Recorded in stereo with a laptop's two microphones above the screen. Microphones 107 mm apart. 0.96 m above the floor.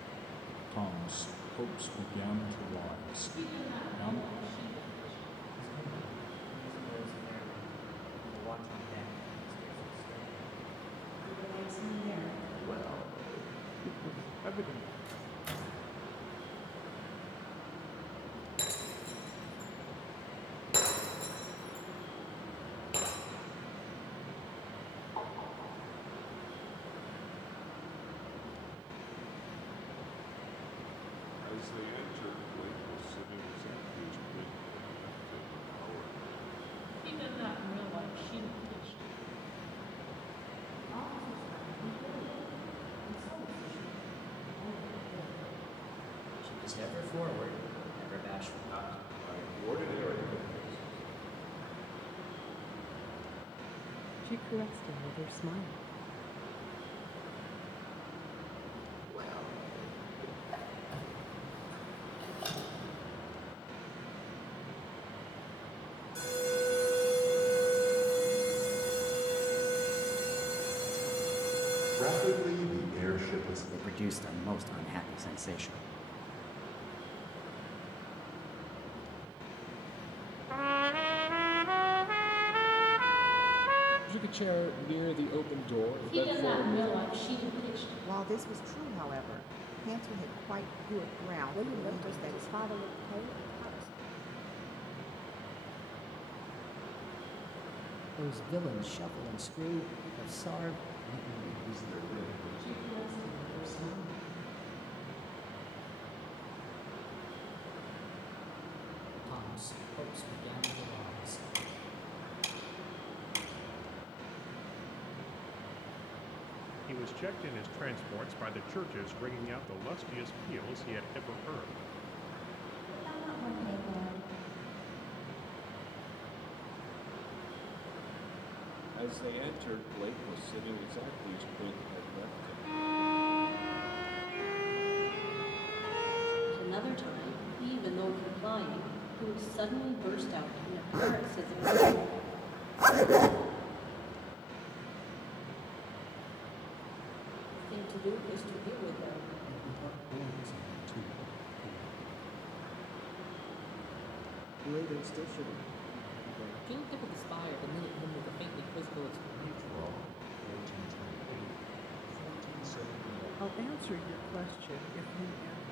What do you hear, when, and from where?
0.7 s a man speaking: 55° left (ahead or behind), 1.2 m
3.2 s a woman speaking: 85° left, 8 m
5.5 s a man speaking: 45° left (ahead or behind), 4 m
11.2 s a woman speaking: 20° left (ahead or behind), 8.5 m
12.6 s a man speaking: 15° left (ahead or behind), 1.0 m
15.1 s a microwave: 15° left (ahead or behind), 4 m
18.6 s breaking glass: 80° left, 6 m
25.2 s tapping: 70° left (ahead or behind), 2.0 m
31.4 s a man speaking: 65° left (ahead or behind), 1.6 m
36.9 s a woman speaking: 10° right (ahead or behind), 5.5 m
40.8 s a woman speaking: 45° left (ahead or behind), 6 m
46.4 s a man speaking: 5° right (ahead or behind), 5 m
48.6 s a man speaking: 65° left (ahead or behind), 8.5 m
54.2 s a woman speaking: 20° left (ahead or behind), 0.6 m
59.0 s a man speaking: 40° right (ahead or behind), 2.5 m
60.5 s a squeak: 15° left (ahead or behind), 2.5 m
66.2 s an alarm: 35° left (ahead or behind), 6.5 m
72.0 s a man speaking: 25° right (ahead or behind), 1.5 m
73.7 s a man speaking: centre (ahead or behind), 1.2 m
80.5 s a trumpet: 15° right (ahead or behind), 0.5 m
84.1 s a man speaking: 70° left (ahead or behind), 0.8 m
86.0 s a woman speaking: 85° left, 5 m
88.0 s a woman speaking: 30° right (ahead or behind), 0.8 m
91.5 s a woman speaking: 45° right (ahead or behind), 1.1 m
98.2 s a man speaking: centre (ahead or behind), 0.9 m
100.9 s a man speaking: 5° left (ahead or behind), 7 m
102.6 s a woman speaking: 40° left (ahead or behind), 8 m
109.3 s a man speaking: 50° left (ahead or behind), 3 m
110.6 s ticking: 30° right (ahead or behind), 2.5 m
116.9 s a man speaking: centre (ahead or behind), 0.6 m
122.9 s a woman speaking: 15° left (ahead or behind), 5.5 m
128.9 s a man speaking: 60° right (ahead or behind), 0.9 m
132.6 s a violin: 25° right (ahead or behind), 6.5 m
136.4 s a woman speaking: 60° left (ahead or behind), 2.5 m
140.9 s a zipper: 30° right (ahead or behind), 0.8 m
147.5 s a woman speaking: 75° left (ahead or behind), 3 m
149.5 s a man speaking: 75° left (ahead or behind), 1.9 m
154.6 s a man speaking: 25° right (ahead or behind), 1.2 m
156.7 s a man speaking: 60° left (ahead or behind), 1.2 m
159.3 s a man speaking: 40° right (ahead or behind), 3.5 m
163.4 s a woman speaking: 20° left (ahead or behind), 0.7 m